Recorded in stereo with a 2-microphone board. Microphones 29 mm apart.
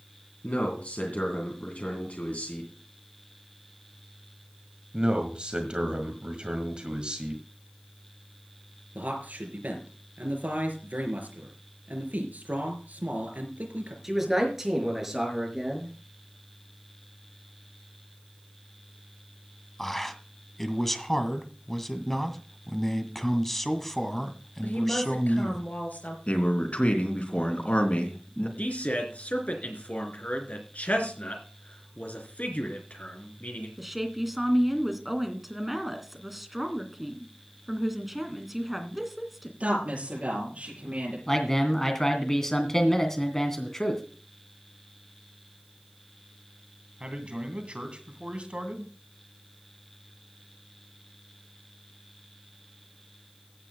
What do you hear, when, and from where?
0.4 s a man speaking: 60° left (ahead or behind), 3 m
4.9 s a man speaking: 35° right (ahead or behind), 1.7 m
8.9 s a man speaking: 70° right (ahead or behind), 4.5 m
14.0 s a man speaking: 10° right (ahead or behind), 5 m
19.8 s a man speaking: 10° left (ahead or behind), 1.8 m
24.6 s a woman speaking: 75° left (ahead or behind), 4.5 m
26.3 s a man speaking: 50° left (ahead or behind), 3 m
28.6 s a man speaking: 60° left (ahead or behind), 3.5 m
33.8 s a woman speaking: 5° right (ahead or behind), 2.5 m
39.6 s a woman speaking: 50° right (ahead or behind), 7 m
41.3 s a man speaking: 15° left (ahead or behind), 2.5 m
47.0 s a man speaking: 45° right (ahead or behind), 2.5 m